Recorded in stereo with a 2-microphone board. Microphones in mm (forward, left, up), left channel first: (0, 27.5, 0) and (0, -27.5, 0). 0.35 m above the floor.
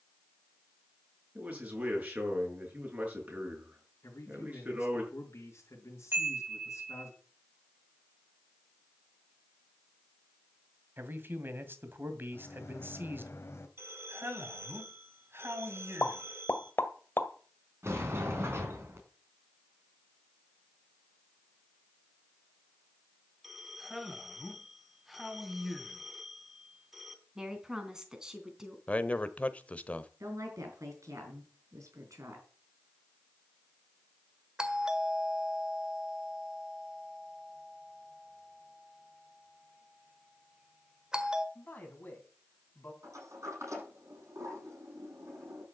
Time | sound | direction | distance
1.4 | a man speaking | 30° right (ahead or behind) | 6 m
4.0 | a man speaking | 55° left (ahead or behind) | 4 m
6.1 | a chime | 40° right (ahead or behind) | 4 m
11.0 | a man speaking | 40° right (ahead or behind) | 2 m
12.3 | a microwave | 55° left (ahead or behind) | 2.0 m
13.8 | a man speaking | 50° right (ahead or behind) | 3 m
16.0 | a pop | 40° left (ahead or behind) | 1.7 m
17.8 | a sliding door | 50° right (ahead or behind) | 4.5 m
23.4 | a man speaking | 5° right (ahead or behind) | 2.5 m
27.4 | a woman speaking | 10° right (ahead or behind) | 3 m
28.9 | a man speaking | 25° left (ahead or behind) | 1.0 m
30.2 | a woman speaking | 75° right (ahead or behind) | 5.5 m
34.6 | a doorbell | 15° right (ahead or behind) | 1.3 m
41.5 | a man speaking | 35° left (ahead or behind) | 3.5 m
43.0 | a sliding door | 70° right (ahead or behind) | 8 m